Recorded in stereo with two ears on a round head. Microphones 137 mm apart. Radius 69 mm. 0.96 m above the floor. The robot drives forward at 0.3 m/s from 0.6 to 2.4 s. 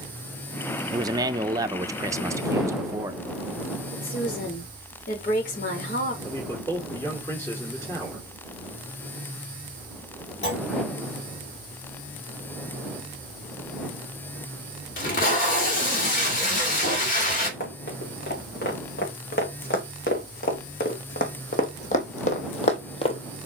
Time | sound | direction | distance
0.9 | a man speaking | 25° right (ahead or behind) | 0.6 m
3.9 | a woman speaking | 65° left (ahead or behind) | 4 m
6.2 | a man speaking | 20° left (ahead or behind) | 3 m
10.4 | a clunk | 50° left (ahead or behind) | 3 m
15.0 | tape being pulled | 55° left (ahead or behind) | 2.5 m
17.6 | running footsteps | 65° left (ahead or behind) | 4.5 m